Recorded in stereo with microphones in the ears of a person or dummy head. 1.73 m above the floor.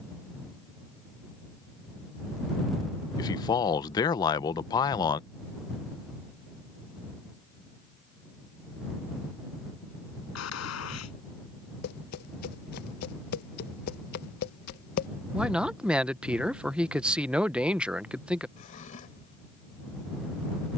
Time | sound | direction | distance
3.2 | a man speaking | 25° left (ahead or behind) | ?
10.3 | a gunshot | 80° left | ?
11.8 | tapping | 50° left (ahead or behind) | ?
15.3 | a man speaking | 5° right (ahead or behind) | ?
18.6 | a drawer | 40° left (ahead or behind) | ?